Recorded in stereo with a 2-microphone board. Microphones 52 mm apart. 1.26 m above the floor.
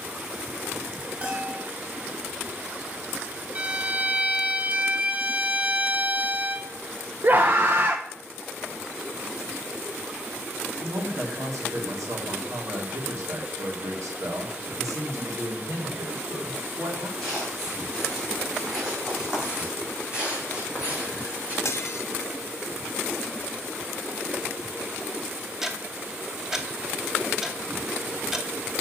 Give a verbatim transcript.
moment I concentrate myself on Comrade Bickerstaff for a brief spell, he seemed to be doing indicators for me. What?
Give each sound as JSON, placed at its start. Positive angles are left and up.
{"t": 1.2, "sound": "a bell", "side_deg": -25, "distance_m": 2.0}
{"t": 3.5, "sound": "a violin", "side_deg": -25, "distance_m": 0.6}
{"t": 7.2, "sound": "a scream", "side_deg": -35, "distance_m": 0.6}
{"t": 10.8, "sound": "a man speaking", "side_deg": -85, "distance_m": 2.5}
{"t": 17.2, "sound": "footsteps", "side_deg": 0, "distance_m": 5.0}
{"t": 21.6, "sound": "dishes clattering", "side_deg": 60, "distance_m": 1.0}
{"t": 25.6, "sound": "ticking", "side_deg": -5, "distance_m": 0.9}